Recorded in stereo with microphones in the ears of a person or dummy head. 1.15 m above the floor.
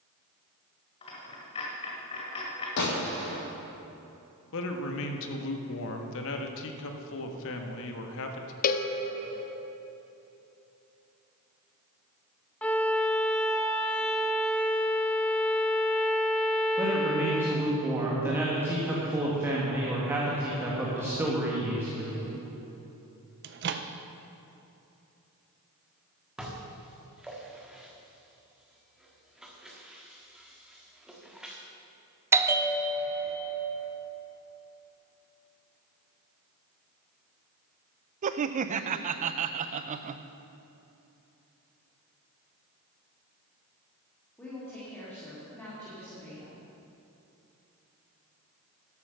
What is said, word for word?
Let it remain to lukewarm, then add a teacupful of family or half a tea. Let it remain to lukewarm, then add a teacupful of family or half a teacup of distillery yeast. We will take care, sir, not to disobey them.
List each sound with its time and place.
1.0 s a dropped coin: 25° left (ahead or behind), 1.6 m
2.8 s breaking glass: 50° left (ahead or behind), 3 m
4.5 s a man speaking: 75° left (ahead or behind), 1.4 m
8.6 s a cowbell: 45° left (ahead or behind), 0.9 m
12.6 s a violin: 5° left (ahead or behind), 0.5 m
16.8 s a man speaking: 15° right (ahead or behind), 1.6 m
23.4 s a microwave: 55° right (ahead or behind), 0.6 m
26.4 s dishes clattering: 5° right (ahead or behind), 1.4 m
32.3 s a bell: 15° right (ahead or behind), 0.6 m
38.2 s laughter: 40° right (ahead or behind), 0.6 m
44.4 s a woman speaking: 5° left (ahead or behind), 2.5 m